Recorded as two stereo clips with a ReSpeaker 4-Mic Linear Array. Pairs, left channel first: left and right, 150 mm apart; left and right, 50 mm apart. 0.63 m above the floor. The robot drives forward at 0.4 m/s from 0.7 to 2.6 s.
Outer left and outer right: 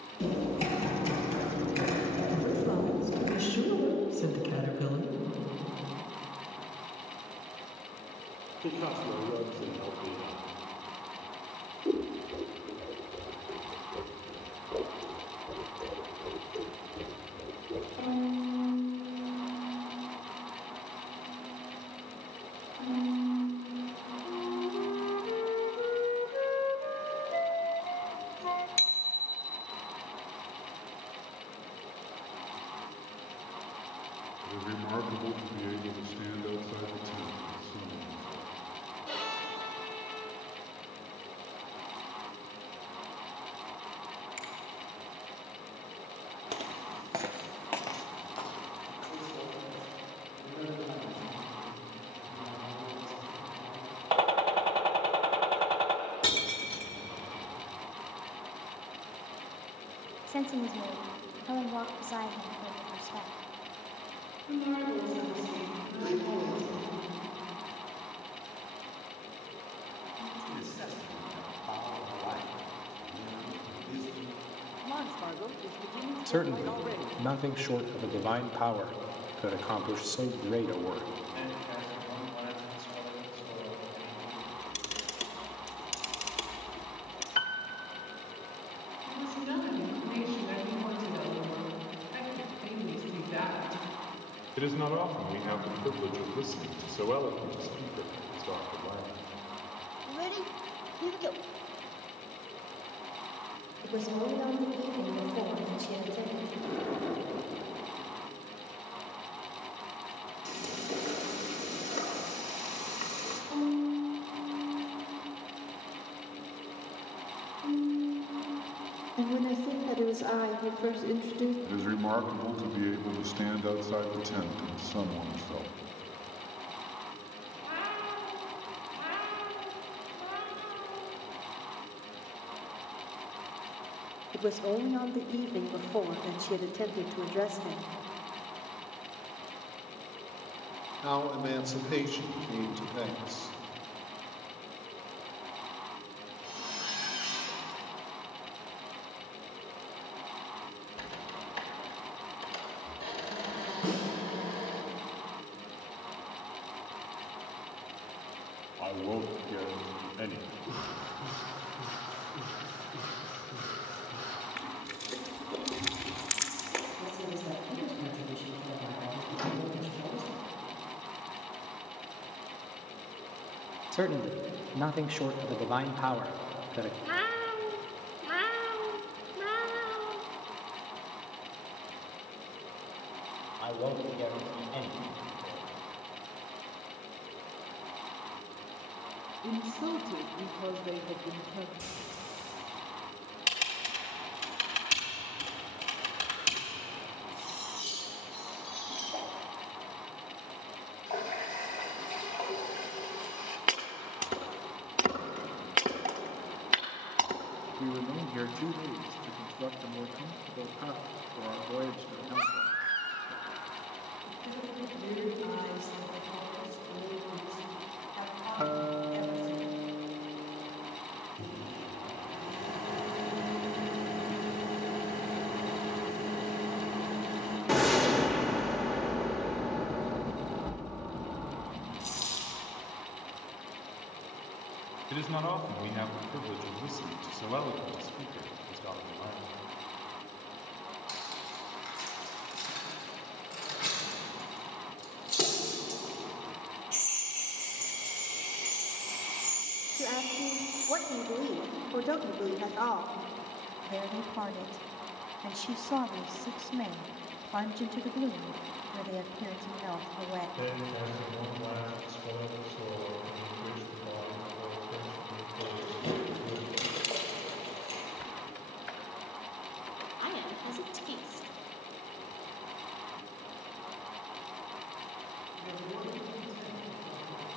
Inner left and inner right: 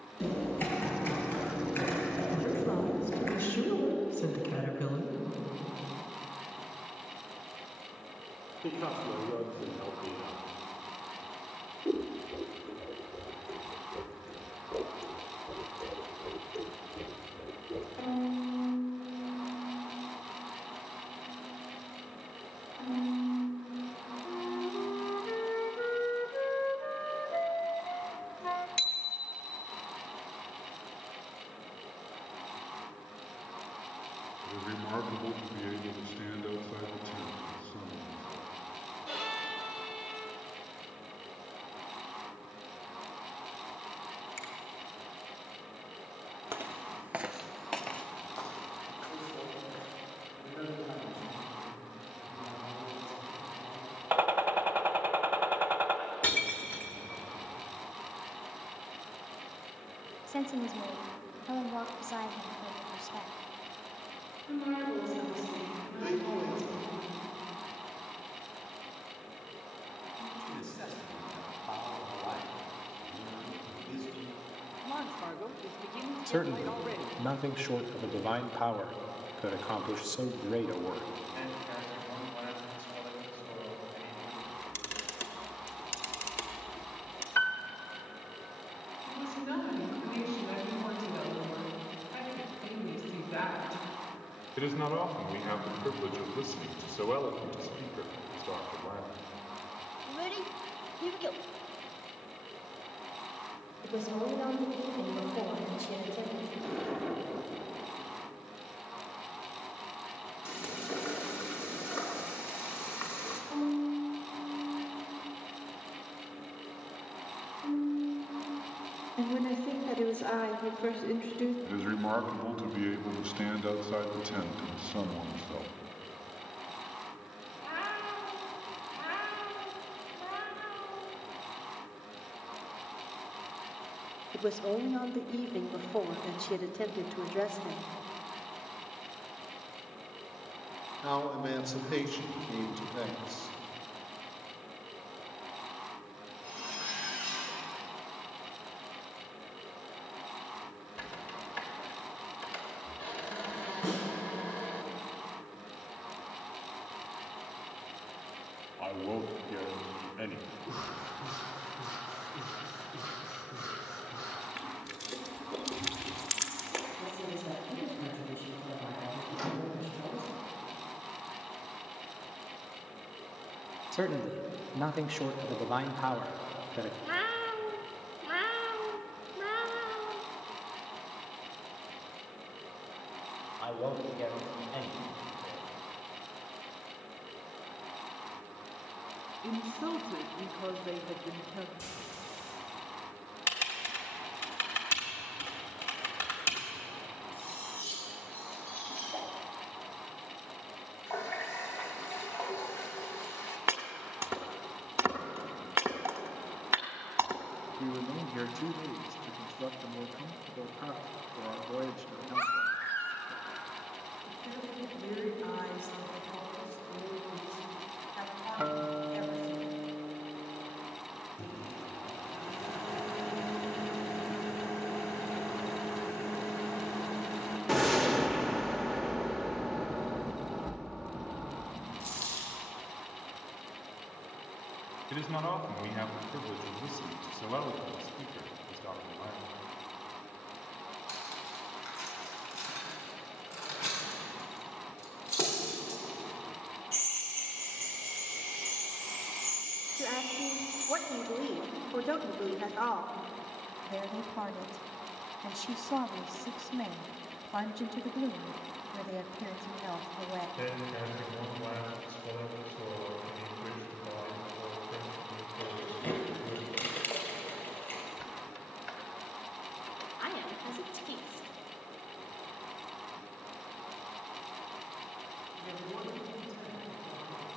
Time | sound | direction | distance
0.2 | typing on a keyboard | 45° left (ahead or behind) | 5 m
2.3 | a woman speaking | 50° left (ahead or behind) | 2.5 m
8.6 | a man speaking | 45° left (ahead or behind) | 1.5 m
11.8 | scissors | 10° right (ahead or behind) | 0.7 m
18.0 | a violin | 75° left (ahead or behind) | 4.5 m
24.2 | a flute | 50° left (ahead or behind) | 0.6 m
28.8 | a bicycle bell | 20° left (ahead or behind) | 2.5 m
34.5 | a man speaking | 35° left (ahead or behind) | 1.6 m
39.1 | a violin | 10° left (ahead or behind) | 1.4 m
44.4 | a finger snap | 75° left (ahead or behind) | 1.4 m
46.5 | footsteps | 50° right (ahead or behind) | 1.0 m
49.1 | a man speaking | 55° left (ahead or behind) | 4.5 m
54.1 | a gunshot | 40° right (ahead or behind) | 1.0 m
56.2 | breaking glass | 35° left (ahead or behind) | 1.2 m
60.3 | a woman speaking | 10° left (ahead or behind) | 0.7 m
64.5 | a woman speaking | 75° left (ahead or behind) | 6 m
66.0 | a blender | 35° left (ahead or behind) | 2.5 m
70.2 | a man speaking | 25° left (ahead or behind) | 3 m
74.8 | a man speaking | 20° left (ahead or behind) | 0.8 m
76.3 | a man speaking | centre (ahead or behind) | 0.6 m
81.3 | a man speaking | 40° left (ahead or behind) | 3 m
84.4 | a camera shutter | 55° left (ahead or behind) | 0.9 m
87.3 | a piano | 70° left (ahead or behind) | 1.3 m
89.0 | a woman speaking | 80° left | 4 m
94.6 | a man speaking | 65° left (ahead or behind) | 1.6 m
100.1 | a child speaking | 25° left (ahead or behind) | 0.5 m
103.8 | a woman speaking | 70° left (ahead or behind) | 2.5 m
106.6 | an explosion | 15° left (ahead or behind) | 0.7 m
110.5 | frying | 60° left (ahead or behind) | 2.5 m
113.5 | a violin | 45° left (ahead or behind) | 2.5 m
119.2 | a woman speaking | 30° left (ahead or behind) | 1.4 m
121.7 | a man speaking | 25° right (ahead or behind) | 0.7 m
127.6 | a cat meowing | 60° left (ahead or behind) | 1.9 m
134.3 | a woman speaking | 20° left (ahead or behind) | 0.8 m
141.0 | a man speaking | centre (ahead or behind) | 1.2 m
146.4 | a zipper | 40° left (ahead or behind) | 2.5 m
151.0 | a squeak | 45° left (ahead or behind) | 2 m
153.8 | a snare drum | 75° left (ahead or behind) | 6 m
158.8 | a man speaking | 25° left (ahead or behind) | 0.9 m
160.7 | breathing | 75° left (ahead or behind) | 3 m
164.6 | crushing | 5° left (ahead or behind) | 1.2 m
167.0 | a man speaking | 50° left (ahead or behind) | 6.5 m
169.3 | a microwave | 5° left (ahead or behind) | 0.8 m
173.9 | a man speaking | 5° right (ahead or behind) | 0.7 m
177.0 | a cat meowing | 5° left (ahead or behind) | 0.9 m
183.6 | a man speaking | 70° left (ahead or behind) | 2.5 m
189.4 | a woman speaking | 35° right (ahead or behind) | 1.1 m
191.8 | frying | 65° left (ahead or behind) | 5 m
193.5 | typing on a keyboard | 60° left (ahead or behind) | 1.7 m
197.3 | cutlery clinking | 50° left (ahead or behind) | 6 m
199.1 | a whoosh | 40° left (ahead or behind) | 3 m
201.1 | a running tap | 60° left (ahead or behind) | 1.0 m
203.7 | chopping | 65° right (ahead or behind) | 0.7 m
207.8 | a man speaking | 10° right (ahead or behind) | 0.8 m
212.3 | a baby crying | 60° left (ahead or behind) | 0.9 m
214.2 | a woman speaking | 55° left (ahead or behind) | 2.5 m
218.6 | a guitar | 25° right (ahead or behind) | 0.5 m
221.4 | a microwave | 80° left | 2.5 m
227.7 | a whoosh | centre (ahead or behind) | 0.6 m
232.0 | a dropped coin | 55° left (ahead or behind) | 3 m
235.1 | a man speaking | 40° left (ahead or behind) | 1.3 m
241.1 | cutlery clinking | 85° left | 3.5 m
246.9 | a drill | 75° left (ahead or behind) | 6 m
250.0 | a woman speaking | 25° left (ahead or behind) | 0.9 m
253.9 | a woman speaking | 5° left (ahead or behind) | 0.6 m
260.6 | a man speaking | 50° left (ahead or behind) | 3.5 m
265.6 | keys jangling | 45° left (ahead or behind) | 2.5 m
268.2 | a squeak | 10° left (ahead or behind) | 1.8 m
270.2 | a woman speaking | 45° left (ahead or behind) | 1.1 m
275.6 | a man speaking | 70° left (ahead or behind) | 5 m